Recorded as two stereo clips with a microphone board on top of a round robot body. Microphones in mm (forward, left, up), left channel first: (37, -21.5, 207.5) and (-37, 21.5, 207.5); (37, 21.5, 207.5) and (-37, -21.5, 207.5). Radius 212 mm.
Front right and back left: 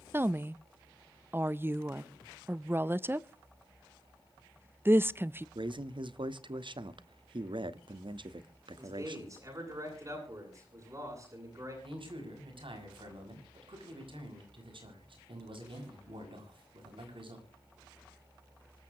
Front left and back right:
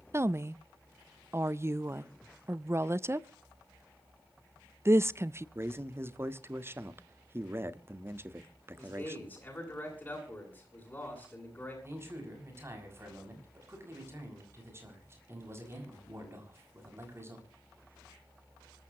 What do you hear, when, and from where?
0.1 s a woman speaking: 170° right, 0.8 m
5.5 s a man speaking: 150° left, 1.4 m
8.8 s a man speaking: 100° left, 9 m
11.8 s a man speaking: 150° left, 6.5 m